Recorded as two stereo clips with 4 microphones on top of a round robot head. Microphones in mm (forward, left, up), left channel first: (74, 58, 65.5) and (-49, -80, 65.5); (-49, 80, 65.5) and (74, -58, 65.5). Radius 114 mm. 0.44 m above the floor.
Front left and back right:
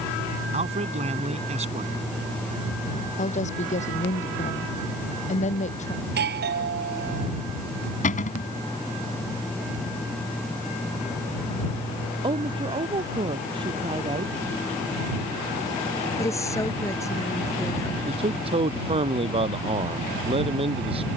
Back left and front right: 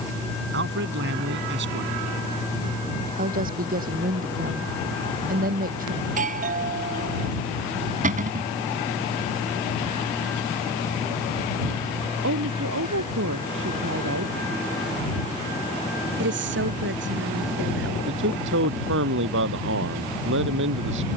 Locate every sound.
0.5 s a man speaking: 75° right
3.2 s a woman speaking: 5° right
6.0 s a doorbell: 100° right
8.0 s a cupboard door: straight ahead
12.2 s a woman speaking: 70° right
16.2 s a woman speaking: 25° right
18.1 s a man speaking: 70° right